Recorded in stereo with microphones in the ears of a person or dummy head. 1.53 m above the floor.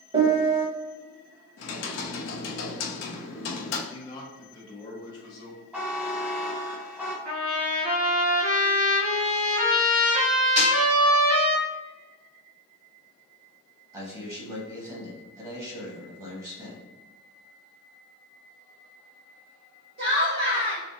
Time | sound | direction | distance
0.1 | a piano | 35° right (ahead or behind) | 0.8 m
1.6 | typing on a keyboard | 65° left (ahead or behind) | 0.6 m
3.9 | a man speaking | 25° left (ahead or behind) | 0.9 m
5.7 | a buzzer | 5° right (ahead or behind) | 0.7 m
7.2 | a trumpet | 50° right (ahead or behind) | 1.1 m
10.6 | a snare drum | 65° right (ahead or behind) | 1.4 m
13.9 | a man speaking | 20° right (ahead or behind) | 1.0 m
20.0 | laughter | 55° right (ahead or behind) | 0.6 m